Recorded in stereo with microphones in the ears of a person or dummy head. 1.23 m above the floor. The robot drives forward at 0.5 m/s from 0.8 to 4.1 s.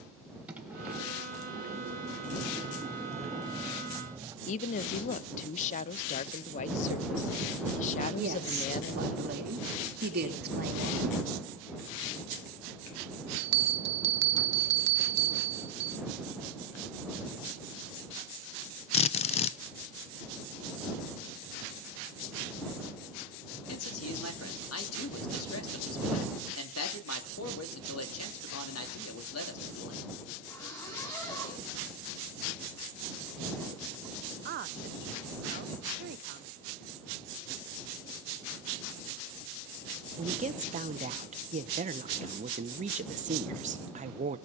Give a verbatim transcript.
Even as he looked, two shadows darkened the white surface. The shadows yes. of a man and a lady. He did explain that. Until it chanced upon an idea which led us to join. Ah, said he. Well, here he comes. When he gets found out, he had better not come within reach of the seniors. I warned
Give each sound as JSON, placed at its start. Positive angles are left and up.
{"t": 0.5, "sound": "a sliding door", "side_deg": -5, "distance_m": 3.5}
{"t": 4.5, "sound": "a woman speaking", "side_deg": 40, "distance_m": 0.7}
{"t": 8.1, "sound": "a woman speaking", "side_deg": -55, "distance_m": 2.5}
{"t": 13.4, "sound": "a bell", "side_deg": -65, "distance_m": 1.3}
{"t": 18.9, "sound": "a drill", "side_deg": 25, "distance_m": 0.7}
{"t": 23.7, "sound": "a man speaking", "side_deg": 75, "distance_m": 3.0}
{"t": 30.5, "sound": "a zipper", "side_deg": 10, "distance_m": 7.0}
{"t": 34.5, "sound": "a woman speaking", "side_deg": -45, "distance_m": 0.5}
{"t": 40.2, "sound": "a woman speaking", "side_deg": -40, "distance_m": 1.0}